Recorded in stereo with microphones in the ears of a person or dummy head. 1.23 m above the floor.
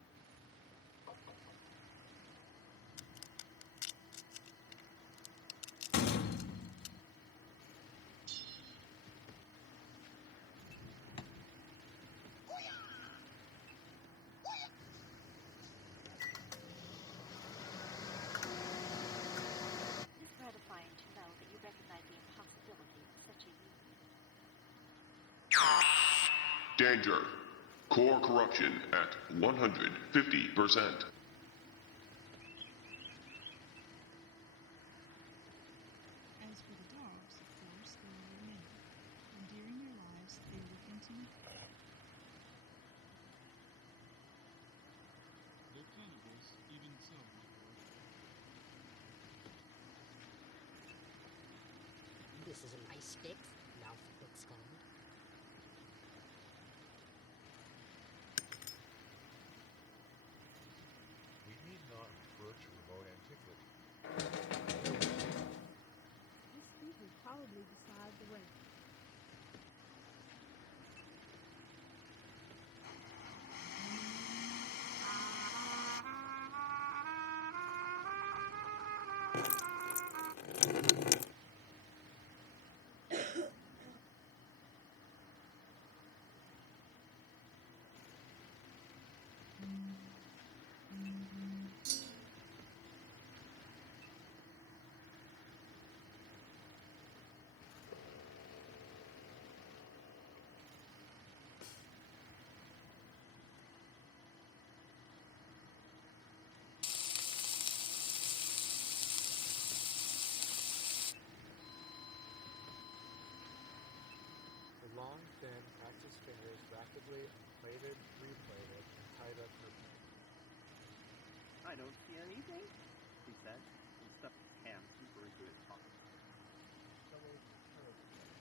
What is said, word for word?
Danger. Core corruption at one hundred fifty percent. As for the dogs, of course, they will remain. And during their lives, they will continue. They're cannibals, even so, my lord. This is a nice stick, Ralph exclaimed. Probably beside the range. Long, thin, practiced fingers rapidly plaited, replaited, and tied up her pin. I don't see anything, he said, and stuffed his ham deeper into his pocket.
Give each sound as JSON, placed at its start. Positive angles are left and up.
{"t": 1.1, "sound": "tapping", "side_deg": 50}
{"t": 3.0, "sound": "a crack", "side_deg": 90}
{"t": 5.9, "sound": "a door slam", "side_deg": 55}
{"t": 8.3, "sound": "a bell", "side_deg": -85}
{"t": 11.2, "sound": "a drawer", "side_deg": 25}
{"t": 12.5, "sound": "a shout", "side_deg": 20}
{"t": 14.8, "sound": "a microwave", "side_deg": 15}
{"t": 20.2, "sound": "a woman speaking", "side_deg": -10}
{"t": 25.5, "sound": "an alarm", "side_deg": 60}
{"t": 32.4, "sound": "a bird", "side_deg": -10}
{"t": 36.4, "sound": "a woman speaking", "side_deg": -45}
{"t": 41.4, "sound": "cutlery clinking", "side_deg": -15}
{"t": 45.7, "sound": "a man speaking", "side_deg": -30}
{"t": 52.3, "sound": "a man speaking", "side_deg": 0}
{"t": 58.4, "sound": "breaking glass", "side_deg": 45}
{"t": 61.4, "sound": "a man speaking", "side_deg": -5}
{"t": 64.0, "sound": "knocking", "side_deg": 60}
{"t": 66.5, "sound": "a woman speaking", "side_deg": 10}
{"t": 72.8, "sound": "a blender", "side_deg": 55}
{"t": 75.0, "sound": "a trumpet", "side_deg": -70}
{"t": 79.3, "sound": "dripping", "side_deg": 50}
{"t": 83.1, "sound": "a cough", "side_deg": -35}
{"t": 89.6, "sound": "a phone buzzing", "side_deg": 10}
{"t": 91.8, "sound": "a clunk", "side_deg": -50}
{"t": 97.9, "sound": "a camera shutter", "side_deg": 75}
{"t": 101.6, "sound": "a snare drum", "side_deg": 60}
{"t": 106.8, "sound": "frying", "side_deg": 25}
{"t": 111.6, "sound": "a violin", "side_deg": 25}
{"t": 114.8, "sound": "a man speaking", "side_deg": -30}
{"t": 121.6, "sound": "a woman speaking", "side_deg": 10}
{"t": 126.8, "sound": "a man speaking", "side_deg": 70}